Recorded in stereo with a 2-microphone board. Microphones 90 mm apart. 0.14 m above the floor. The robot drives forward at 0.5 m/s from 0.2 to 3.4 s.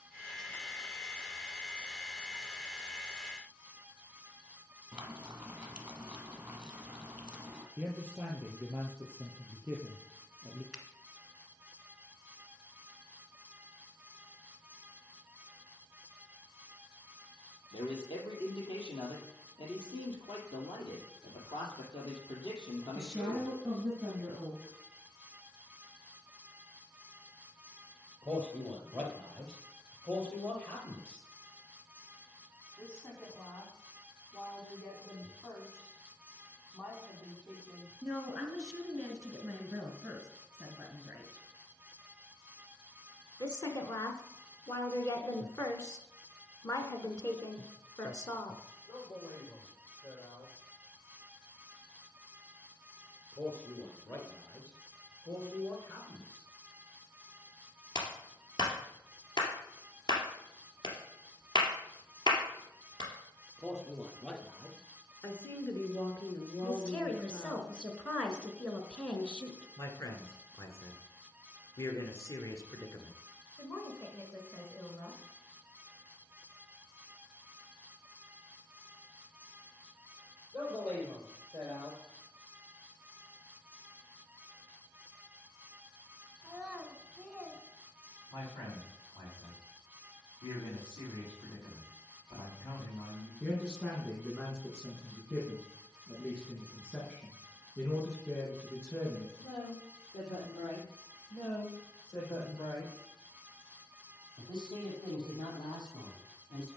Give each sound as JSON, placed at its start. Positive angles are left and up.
{"t": 4.9, "sound": "frying", "side_deg": -20, "distance_m": 1.3}
{"t": 7.8, "sound": "a man speaking", "side_deg": -20, "distance_m": 2.5}
{"t": 10.7, "sound": "a finger snap", "side_deg": -10, "distance_m": 1.3}
{"t": 17.7, "sound": "a man speaking", "side_deg": 65, "distance_m": 3.0}
{"t": 22.9, "sound": "a woman speaking", "side_deg": -5, "distance_m": 2.5}
{"t": 28.2, "sound": "a man speaking", "side_deg": 10, "distance_m": 3.0}
{"t": 32.8, "sound": "a woman speaking", "side_deg": 30, "distance_m": 5.0}
{"t": 38.0, "sound": "a woman speaking", "side_deg": -5, "distance_m": 1.5}
{"t": 43.4, "sound": "a woman speaking", "side_deg": 35, "distance_m": 1.2}
{"t": 48.9, "sound": "a man speaking", "side_deg": 45, "distance_m": 6.0}
{"t": 53.3, "sound": "a man speaking", "side_deg": 20, "distance_m": 2.0}
{"t": 58.0, "sound": "a clap", "side_deg": 55, "distance_m": 2.5}
{"t": 63.6, "sound": "a man speaking", "side_deg": 15, "distance_m": 4.0}
{"t": 65.2, "sound": "a woman speaking", "side_deg": 25, "distance_m": 1.5}
{"t": 66.6, "sound": "a woman speaking", "side_deg": 10, "distance_m": 1.5}
{"t": 69.8, "sound": "a man speaking", "side_deg": 35, "distance_m": 1.5}
{"t": 73.6, "sound": "a woman speaking", "side_deg": 25, "distance_m": 1.5}
{"t": 80.5, "sound": "a man speaking", "side_deg": 15, "distance_m": 4.0}
{"t": 86.4, "sound": "a child speaking", "side_deg": 5, "distance_m": 1.2}
{"t": 88.3, "sound": "a man speaking", "side_deg": 55, "distance_m": 6.5}
{"t": 93.4, "sound": "a man speaking", "side_deg": 20, "distance_m": 4.5}
{"t": 99.4, "sound": "a woman speaking", "side_deg": 60, "distance_m": 4.5}
{"t": 101.3, "sound": "a woman speaking", "side_deg": 50, "distance_m": 5.5}
{"t": 104.4, "sound": "a man speaking", "side_deg": 50, "distance_m": 5.0}